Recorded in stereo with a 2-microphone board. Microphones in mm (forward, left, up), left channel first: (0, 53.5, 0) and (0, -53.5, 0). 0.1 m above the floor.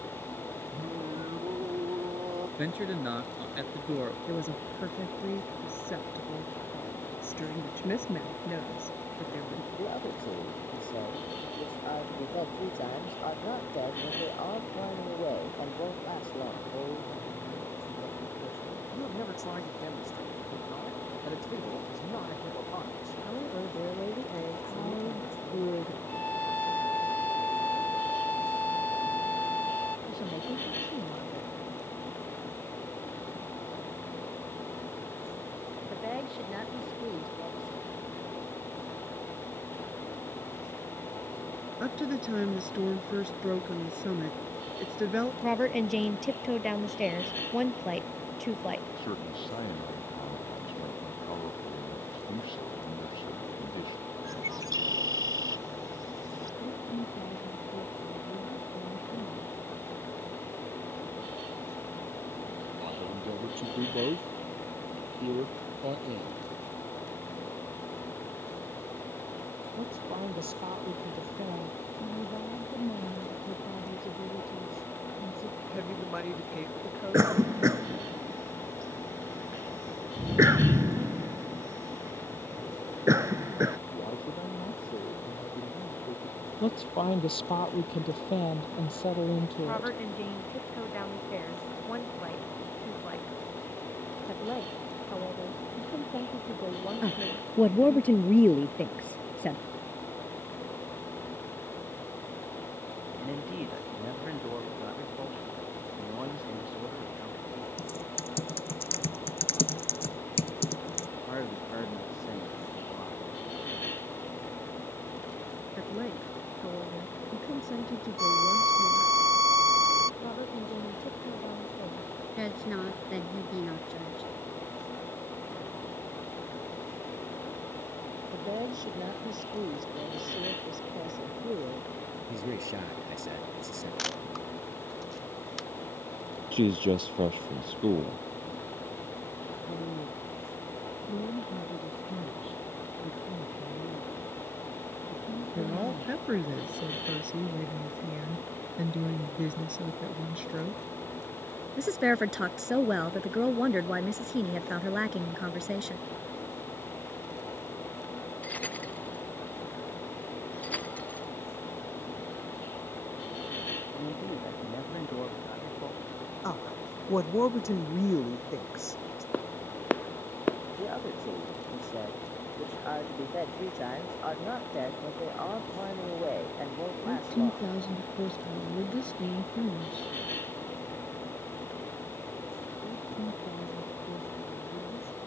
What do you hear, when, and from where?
0.7 s singing: 45° right (ahead or behind)
2.6 s a man speaking: 15° right (ahead or behind)
4.3 s a woman speaking: 20° left (ahead or behind)
9.7 s a man speaking: 50° left (ahead or behind)
16.7 s a man speaking: 25° left (ahead or behind)
18.9 s a man speaking: 30° left (ahead or behind)
23.2 s a woman speaking: 25° left (ahead or behind)
24.6 s a woman speaking: 40° left (ahead or behind)
26.1 s a violin: 15° left (ahead or behind)
30.1 s a woman speaking: 35° left (ahead or behind)
35.9 s a woman speaking: centre (ahead or behind)
41.8 s a woman speaking: 10° right (ahead or behind)
45.4 s a woman speaking: centre (ahead or behind)
49.0 s a man speaking: 45° left (ahead or behind)
54.2 s a bird: 35° right (ahead or behind)
56.6 s a woman speaking: 80° left
62.8 s a man speaking: 60° right (ahead or behind)
69.8 s a woman speaking: 65° right (ahead or behind)
71.9 s a woman speaking: 35° left (ahead or behind)
75.7 s a woman speaking: centre (ahead or behind)
77.1 s a cough: 30° right (ahead or behind)
83.9 s a man speaking: 50° left (ahead or behind)
86.6 s a woman speaking: 60° left (ahead or behind)
89.7 s a woman speaking: 20° left (ahead or behind)
94.3 s a woman speaking: 10° left (ahead or behind)
97.0 s a woman speaking: 15° left (ahead or behind)
103.2 s a man speaking: 15° right (ahead or behind)
107.8 s typing on a keyboard: 65° left (ahead or behind)
111.2 s a man speaking: 30° left (ahead or behind)
115.8 s a woman speaking: 5° left (ahead or behind)
118.2 s a violin: 30° right (ahead or behind)
120.2 s a woman speaking: 55° left (ahead or behind)
122.4 s a woman speaking: 5° left (ahead or behind)
128.3 s a woman speaking: 40° right (ahead or behind)
132.3 s a man speaking: 30° right (ahead or behind)
134.0 s a camera shutter: 5° left (ahead or behind)
136.5 s a man speaking: 55° right (ahead or behind)
139.7 s a woman speaking: 70° left (ahead or behind)
145.6 s a woman speaking: 10° right (ahead or behind)
151.8 s a woman speaking: 5° right (ahead or behind)
158.4 s keys jangling: 15° left (ahead or behind)
163.9 s a man speaking: 35° left (ahead or behind)
166.4 s a woman speaking: 25° left (ahead or behind)
169.3 s a clap: 15° left (ahead or behind)
170.7 s a man speaking: 5° right (ahead or behind)
177.1 s a woman speaking: 10° left (ahead or behind)
182.8 s a woman speaking: 70° left (ahead or behind)